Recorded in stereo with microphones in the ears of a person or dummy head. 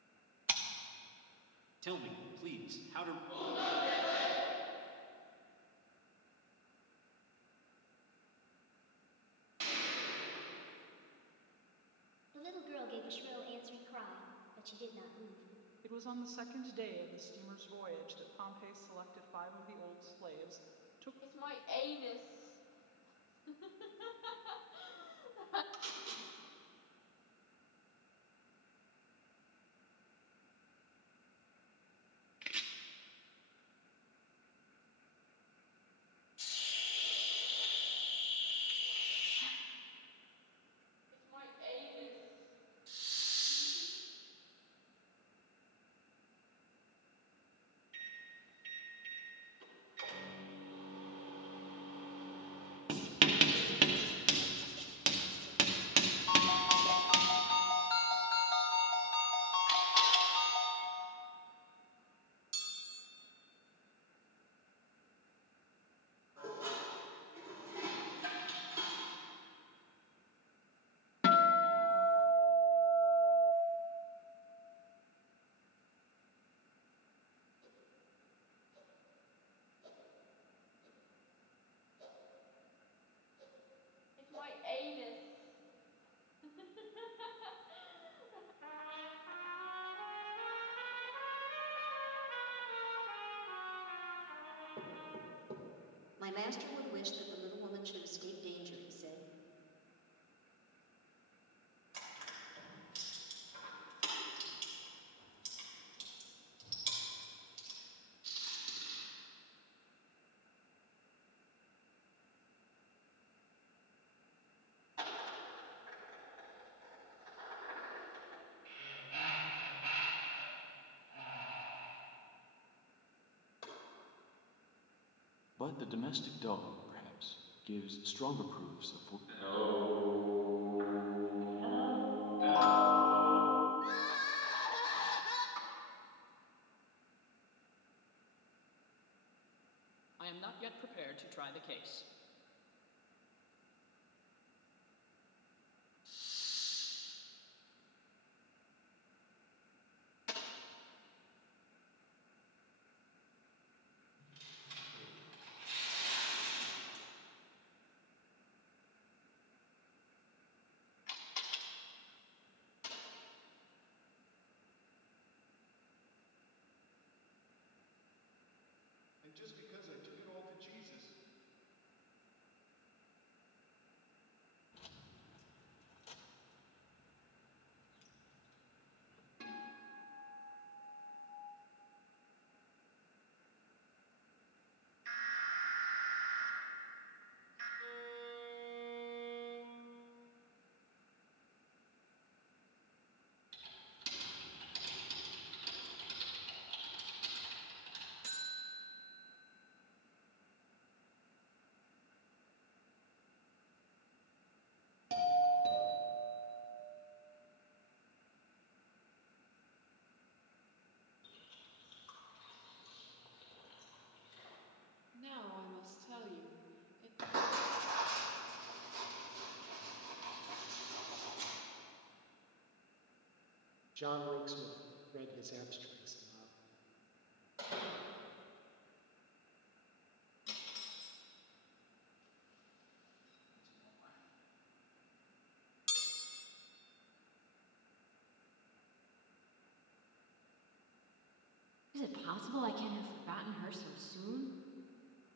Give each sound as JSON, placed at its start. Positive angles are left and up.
{"t": 0.5, "sound": "scissors", "side_deg": -10, "distance_m": 0.9}
{"t": 1.8, "sound": "a man speaking", "side_deg": -65, "distance_m": 1.2}
{"t": 3.3, "sound": "a shout", "side_deg": 10, "distance_m": 3.5}
{"t": 9.6, "sound": "an explosion", "side_deg": -70, "distance_m": 4.0}
{"t": 12.3, "sound": "a woman speaking", "side_deg": -35, "distance_m": 1.8}
{"t": 15.8, "sound": "a woman speaking", "side_deg": -45, "distance_m": 0.7}
{"t": 21.2, "sound": "laughter", "side_deg": 85, "distance_m": 0.5}
{"t": 25.7, "sound": "tape being pulled", "side_deg": -60, "distance_m": 1.8}
{"t": 32.4, "sound": "chopping", "side_deg": -10, "distance_m": 0.8}
{"t": 36.4, "sound": "a hiss", "side_deg": 35, "distance_m": 1.4}
{"t": 41.1, "sound": "laughter", "side_deg": -65, "distance_m": 2.5}
{"t": 42.9, "sound": "a hiss", "side_deg": -50, "distance_m": 3.0}
{"t": 47.9, "sound": "a microwave", "side_deg": -65, "distance_m": 2.5}
{"t": 52.9, "sound": "writing", "side_deg": -35, "distance_m": 0.8}
{"t": 56.3, "sound": "a ringtone", "side_deg": 25, "distance_m": 2.5}
{"t": 59.7, "sound": "a camera shutter", "side_deg": 5, "distance_m": 1.5}
{"t": 62.5, "sound": "a chime", "side_deg": -45, "distance_m": 4.5}
{"t": 66.4, "sound": "dishes clattering", "side_deg": -15, "distance_m": 2.5}
{"t": 71.2, "sound": "a guitar", "side_deg": 50, "distance_m": 0.9}
{"t": 77.6, "sound": "a whoosh", "side_deg": -25, "distance_m": 2.5}
{"t": 84.2, "sound": "laughter", "side_deg": 5, "distance_m": 0.7}
{"t": 88.6, "sound": "a trumpet", "side_deg": -40, "distance_m": 1.3}
{"t": 94.8, "sound": "knocking", "side_deg": -40, "distance_m": 1.8}
{"t": 96.2, "sound": "a woman speaking", "side_deg": -75, "distance_m": 1.4}
{"t": 101.9, "sound": "crushing", "side_deg": -40, "distance_m": 3.0}
{"t": 108.2, "sound": "a crack", "side_deg": -55, "distance_m": 4.0}
{"t": 115.0, "sound": "a dropped coin", "side_deg": -20, "distance_m": 1.9}
{"t": 118.7, "sound": "breathing", "side_deg": -60, "distance_m": 3.0}
{"t": 123.6, "sound": "chopping", "side_deg": 40, "distance_m": 4.5}
{"t": 125.6, "sound": "a man speaking", "side_deg": 25, "distance_m": 0.7}
{"t": 129.3, "sound": "singing", "side_deg": -50, "distance_m": 4.5}
{"t": 132.4, "sound": "a chime", "side_deg": 50, "distance_m": 1.0}
{"t": 133.8, "sound": "crying", "side_deg": 25, "distance_m": 0.6}
{"t": 135.6, "sound": "a snare drum", "side_deg": -75, "distance_m": 2.5}
{"t": 140.2, "sound": "a woman speaking", "side_deg": 50, "distance_m": 0.7}
{"t": 146.1, "sound": "a hiss", "side_deg": 30, "distance_m": 3.5}
{"t": 150.3, "sound": "a dropped coin", "side_deg": 40, "distance_m": 1.1}
{"t": 154.2, "sound": "tearing paper", "side_deg": -65, "distance_m": 4.5}
{"t": 161.1, "sound": "a camera shutter", "side_deg": 40, "distance_m": 1.1}
{"t": 162.8, "sound": "a dropped coin", "side_deg": 40, "distance_m": 3.5}
{"t": 169.2, "sound": "a man speaking", "side_deg": -30, "distance_m": 4.0}
{"t": 174.7, "sound": "keys jangling", "side_deg": 35, "distance_m": 0.8}
{"t": 179.4, "sound": "a guitar", "side_deg": -55, "distance_m": 3.0}
{"t": 185.1, "sound": "an alarm", "side_deg": -70, "distance_m": 3.5}
{"t": 187.8, "sound": "a violin", "side_deg": -25, "distance_m": 1.5}
{"t": 193.5, "sound": "typing on a keyboard", "side_deg": -45, "distance_m": 3.5}
{"t": 198.2, "sound": "a buzzer", "side_deg": -35, "distance_m": 1.3}
{"t": 205.1, "sound": "a doorbell", "side_deg": -60, "distance_m": 3.0}
{"t": 211.2, "sound": "chewing", "side_deg": 35, "distance_m": 4.0}
{"t": 215.1, "sound": "a woman speaking", "side_deg": -35, "distance_m": 1.0}
{"t": 217.2, "sound": "writing", "side_deg": -50, "distance_m": 2.0}
{"t": 224.0, "sound": "a man speaking", "side_deg": -45, "distance_m": 1.1}
{"t": 227.6, "sound": "a door slam", "side_deg": -20, "distance_m": 4.5}
{"t": 230.5, "sound": "cutlery clinking", "side_deg": 60, "distance_m": 1.4}
{"t": 235.9, "sound": "a chime", "side_deg": 5, "distance_m": 1.2}
{"t": 241.9, "sound": "a woman speaking", "side_deg": -55, "distance_m": 0.6}